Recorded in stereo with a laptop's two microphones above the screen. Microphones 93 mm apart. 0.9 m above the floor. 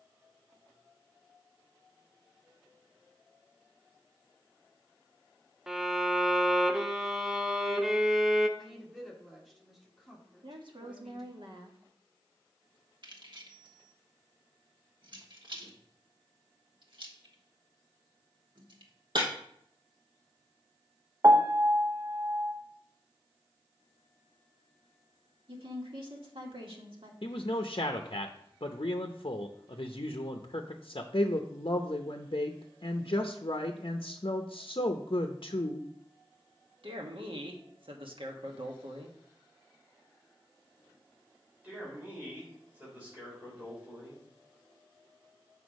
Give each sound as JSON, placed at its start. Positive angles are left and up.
{"t": 5.7, "sound": "a violin", "side_deg": -5, "distance_m": 0.6}
{"t": 8.6, "sound": "a woman speaking", "side_deg": 0, "distance_m": 1.6}
{"t": 10.4, "sound": "a woman speaking", "side_deg": -60, "distance_m": 1.3}
{"t": 13.0, "sound": "keys jangling", "side_deg": -55, "distance_m": 1.3}
{"t": 19.1, "sound": "breaking glass", "side_deg": -60, "distance_m": 2.5}
{"t": 21.2, "sound": "a piano", "side_deg": -35, "distance_m": 0.9}
{"t": 25.5, "sound": "a woman speaking", "side_deg": -70, "distance_m": 2.0}
{"t": 27.2, "sound": "a man speaking", "side_deg": 65, "distance_m": 0.6}
{"t": 31.1, "sound": "a woman speaking", "side_deg": 60, "distance_m": 0.6}
{"t": 36.8, "sound": "a man speaking", "side_deg": -65, "distance_m": 1.4}
{"t": 41.6, "sound": "a man speaking", "side_deg": -20, "distance_m": 4.0}